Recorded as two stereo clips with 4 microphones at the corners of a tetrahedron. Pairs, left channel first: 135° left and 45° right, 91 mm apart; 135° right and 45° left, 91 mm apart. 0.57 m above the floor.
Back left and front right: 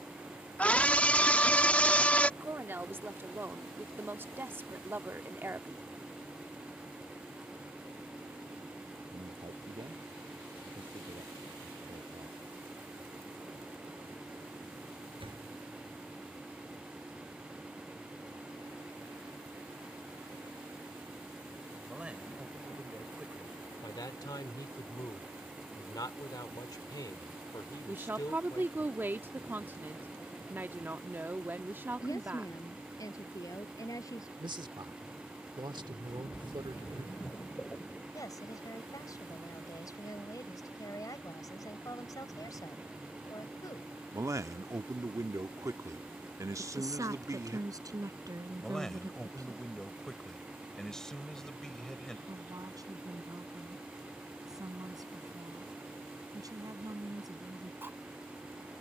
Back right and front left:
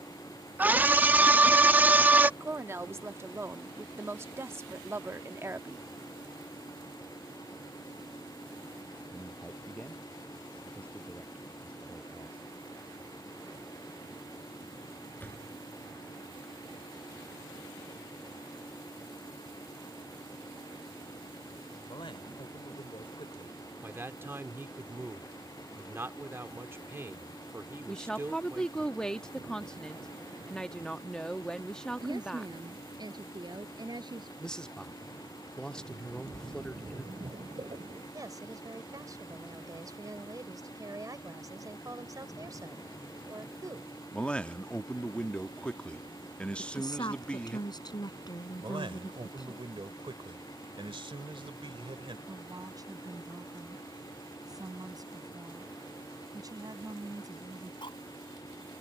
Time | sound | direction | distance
0.6 | a scream | 85° left | ?
2.4 | a woman speaking | 5° left | ?
9.1 | a man speaking | 60° right | ?
15.2 | a door slam | 65° right | ?
21.9 | a man speaking | 120° right | ?
23.8 | a man speaking | 105° left | ?
27.9 | a woman speaking | 60° right | ?
32.0 | a woman speaking | 85° left | ?
34.4 | a man speaking | 55° right | ?
36.1 | a splash | 60° left | ?
38.1 | a woman speaking | 90° left | ?
44.1 | a man speaking | 60° right | ?
46.6 | a woman speaking | 95° right | ?
48.6 | a man speaking | 50° left | ?
52.3 | a woman speaking | straight ahead | ?
57.8 | cutlery clinking | 110° right | ?